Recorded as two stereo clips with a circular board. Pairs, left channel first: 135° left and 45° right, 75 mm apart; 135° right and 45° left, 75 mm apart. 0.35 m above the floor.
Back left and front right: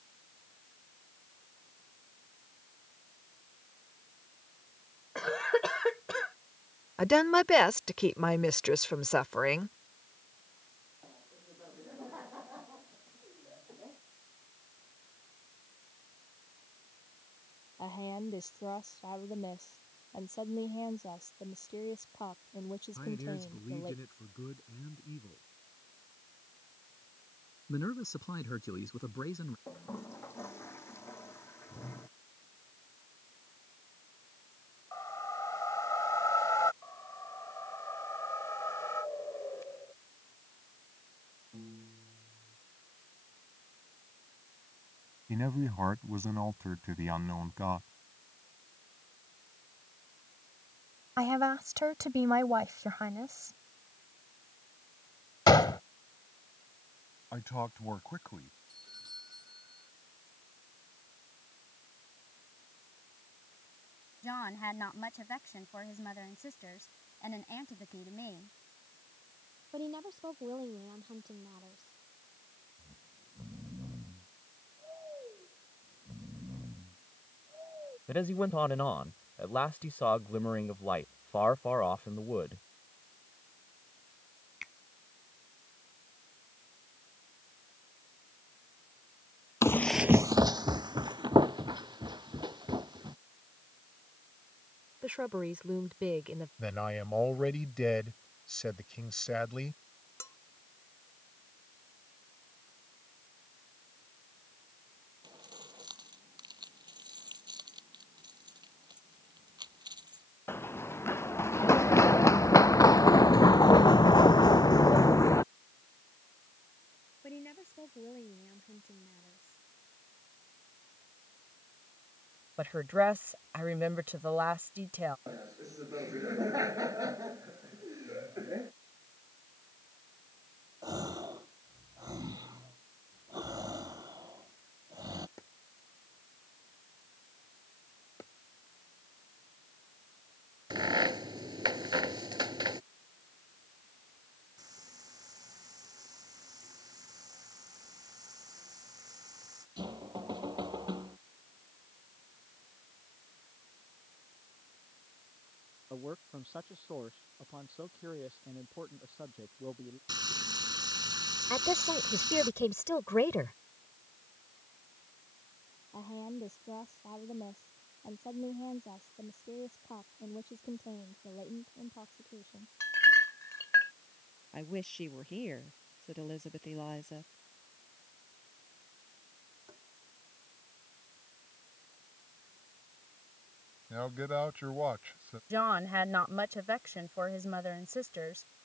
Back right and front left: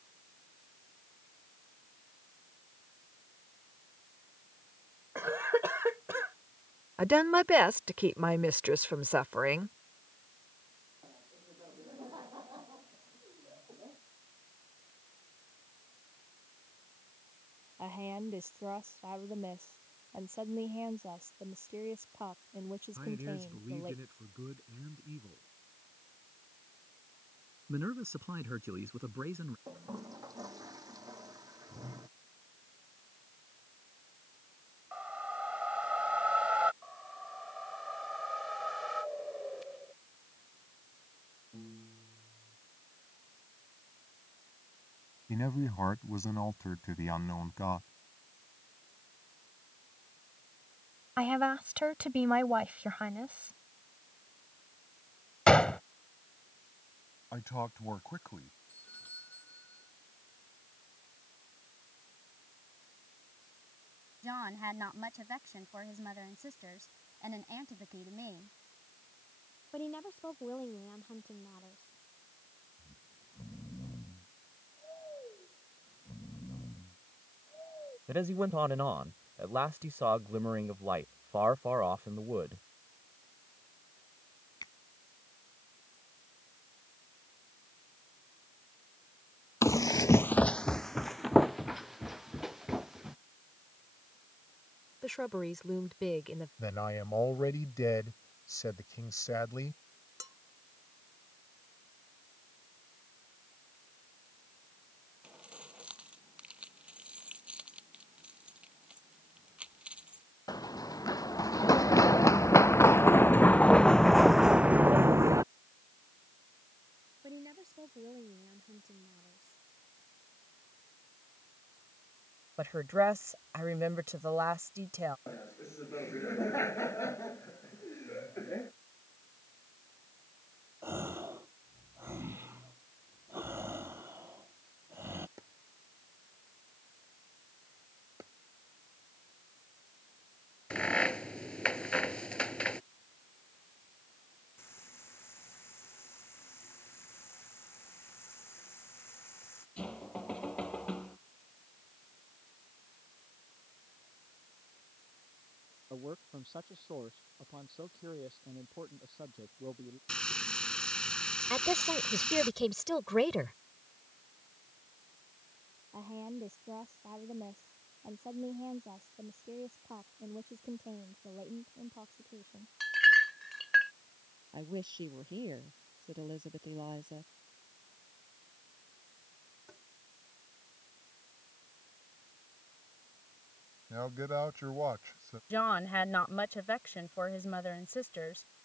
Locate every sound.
5.2 s a cough: 55° left
7.0 s a woman speaking: 65° left
11.0 s laughter: 25° left
17.8 s a woman speaking: 105° left
22.9 s a man speaking: 95° left
27.7 s a man speaking: 100° left
29.7 s a toilet flushing: 80° left
34.9 s a whoosh: 115° left
36.8 s a whoosh: 135° left
41.5 s a piano: 45° right
45.3 s a man speaking: 95° right
51.2 s a woman speaking: 20° right
55.5 s a gunshot: 150° left
57.3 s a man speaking: straight behind
58.7 s a doorbell: 65° right
64.2 s a woman speaking: 90° left
69.7 s a woman speaking: 65° right
72.8 s snoring: 95° right
78.1 s a man speaking: 80° left
84.6 s a finger snap: 135° right
89.6 s running footsteps: straight behind; by 93.1 s 40° right
95.0 s a woman speaking: 55° right
96.6 s a man speaking: 145° right
100.2 s dishes clattering: 85° left
105.2 s keys jangling: 30° right
110.5 s running footsteps: 165° right; by 115.4 s 90° left
117.2 s a woman speaking: 80° left
122.6 s a woman speaking: 10° left
125.3 s laughter: 85° right
130.8 s a gasp: 10° right
135.4 s chopping: 90° left
140.7 s a crack: 60° right
144.6 s frying: 75° right
149.8 s knocking: 60° right
155.9 s a man speaking: 25° left
160.1 s frying: 55° right
161.5 s a woman speaking: 140° left
165.9 s a woman speaking: 100° left
172.8 s a clink: 135° left
174.5 s a woman speaking: 50° left
179.7 s tapping: 45° right
183.9 s a man speaking: 20° left
185.5 s a woman speaking: 85° right